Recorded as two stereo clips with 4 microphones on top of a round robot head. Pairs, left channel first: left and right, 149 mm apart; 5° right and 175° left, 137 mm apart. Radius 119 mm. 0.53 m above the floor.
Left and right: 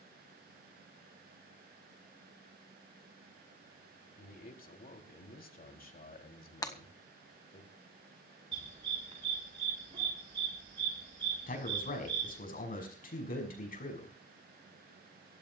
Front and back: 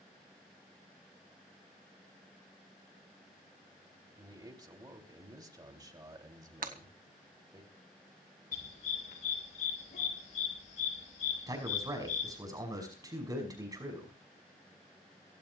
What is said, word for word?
The apes awoke and missed Jan Shah and his men. Tiger was right. This was almost too good to be true.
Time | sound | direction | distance
4.2 | a man speaking | 110° left | 3 m
6.6 | breaking glass | 155° left | 1.8 m
8.5 | a dog barking | 30° right | 5.5 m
11.5 | a man speaking | 110° left | 6 m